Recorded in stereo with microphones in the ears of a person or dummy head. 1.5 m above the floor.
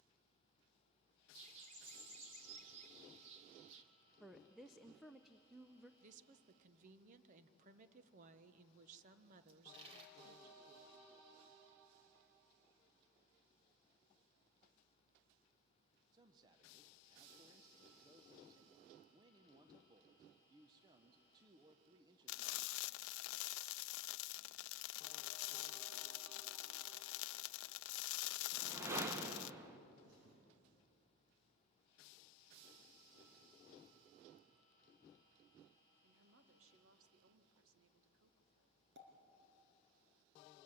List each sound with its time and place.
1.4 s a bird: 40° right (ahead or behind), 1.3 m
4.2 s a woman speaking: 5° right (ahead or behind), 0.6 m
6.0 s a woman speaking: 45° right (ahead or behind), 1.3 m
9.5 s a dropped coin: 35° right (ahead or behind), 3 m
16.1 s a man speaking: 25° right (ahead or behind), 0.9 m
22.3 s frying: 85° left, 0.5 m
28.5 s a whoosh: 20° right (ahead or behind), 1.3 m
30.0 s a thud: 85° right, 6.5 m
36.0 s a woman speaking: 80° right, 1.9 m
39.0 s a pop: 70° right (ahead or behind), 4 m